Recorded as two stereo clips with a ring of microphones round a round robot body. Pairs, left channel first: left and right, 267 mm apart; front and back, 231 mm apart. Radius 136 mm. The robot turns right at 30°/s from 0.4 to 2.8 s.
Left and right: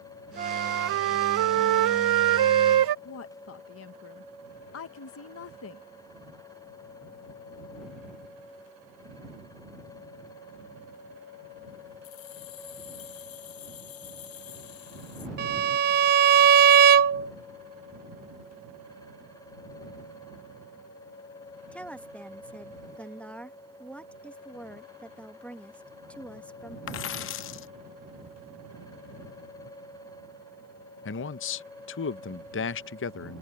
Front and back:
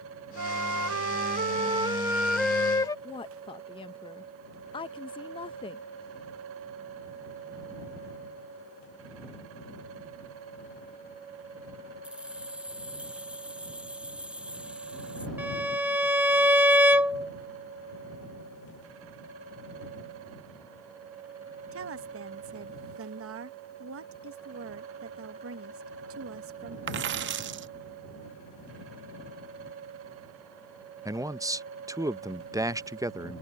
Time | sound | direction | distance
0.4 | a flute | 150° right | ?
3.0 | a woman speaking | 65° left | ?
12.0 | keys jangling | 95° left | ?
15.4 | a violin | 105° right | ?
21.7 | a woman speaking | 175° left | ?
26.9 | a dropped coin | 135° left | ?
31.1 | a man speaking | 105° left | ?